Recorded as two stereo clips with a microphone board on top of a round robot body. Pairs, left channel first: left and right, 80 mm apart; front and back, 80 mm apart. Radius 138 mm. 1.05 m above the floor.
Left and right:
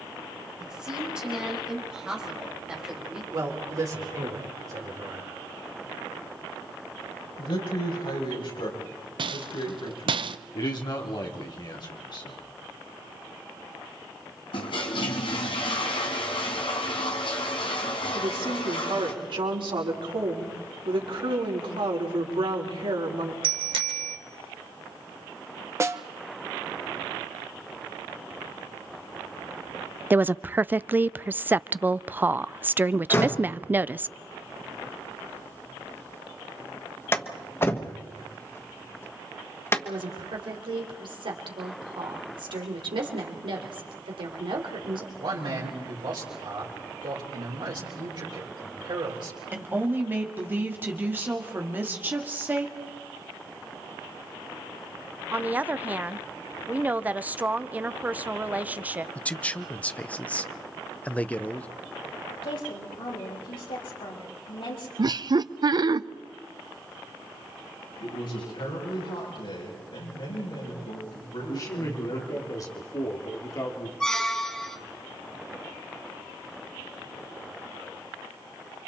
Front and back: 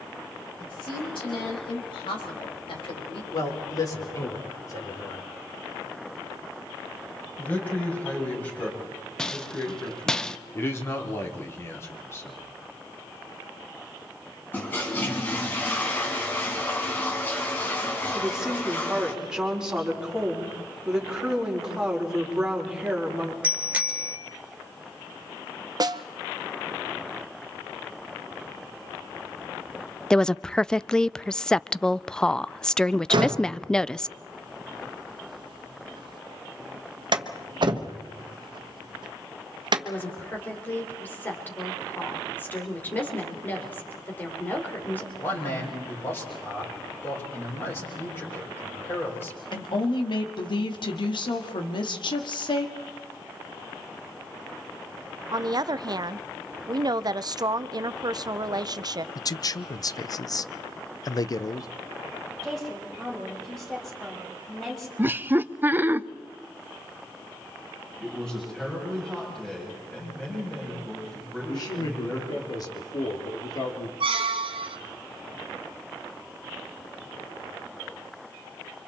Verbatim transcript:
It seemed to Nan impossible after the week of Well, waiting. listen anyway, said Aurora. Victory is highly expected. What great victory? It is not likely, he answered himself. With a sinking heart, John saw the comb with a curling cloud of her brown hair among There was a perfectly perceptible pause, during which Miss Mapp noticed There was a perfectly perceptible pause, during which Miss Mapp noticed that there were no curtains. One man who lost the flower got in a most intricate and perilous way. And only made believe to do so for mischief's sake? On the other hand, we know that a strong interpersonal relationship. The two children's faces, and they get older. Casey and Conway a few steps further, and they stopped. It was a terribly hot day, and many men were wishing they could have kept us before, but without you.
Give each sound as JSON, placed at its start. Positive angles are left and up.
{"t": 0.6, "sound": "a woman speaking", "azimuth_deg": -10, "distance_m": 6.5}
{"t": 3.3, "sound": "a man speaking", "azimuth_deg": -45, "distance_m": 4.5}
{"t": 7.4, "sound": "a man speaking", "azimuth_deg": 70, "distance_m": 6.5}
{"t": 9.2, "sound": "a rattle", "azimuth_deg": -80, "distance_m": 0.8}
{"t": 10.6, "sound": "a man speaking", "azimuth_deg": 60, "distance_m": 3.5}
{"t": 14.5, "sound": "a toilet flushing", "azimuth_deg": 70, "distance_m": 2.0}
{"t": 18.1, "sound": "a woman speaking", "azimuth_deg": -100, "distance_m": 4.5}
{"t": 23.4, "sound": "a bicycle bell", "azimuth_deg": -105, "distance_m": 3.0}
{"t": 25.8, "sound": "a snare drum", "azimuth_deg": -145, "distance_m": 1.0}
{"t": 30.1, "sound": "a woman speaking", "azimuth_deg": -70, "distance_m": 0.5}
{"t": 33.1, "sound": "a door slam", "azimuth_deg": 150, "distance_m": 1.3}
{"t": 39.8, "sound": "a woman speaking", "azimuth_deg": -70, "distance_m": 3.5}
{"t": 45.2, "sound": "a man speaking", "azimuth_deg": -60, "distance_m": 5.5}
{"t": 49.5, "sound": "a woman speaking", "azimuth_deg": -25, "distance_m": 2.5}
{"t": 55.3, "sound": "a woman speaking", "azimuth_deg": -160, "distance_m": 0.9}
{"t": 59.1, "sound": "a man speaking", "azimuth_deg": 20, "distance_m": 0.8}
{"t": 62.4, "sound": "a woman speaking", "azimuth_deg": 90, "distance_m": 6.0}
{"t": 65.0, "sound": "laughter", "azimuth_deg": -115, "distance_m": 0.8}
{"t": 68.0, "sound": "a woman speaking", "azimuth_deg": 80, "distance_m": 8.0}
{"t": 71.5, "sound": "a man speaking", "azimuth_deg": 40, "distance_m": 2.5}
{"t": 74.0, "sound": "a squeak", "azimuth_deg": 175, "distance_m": 0.8}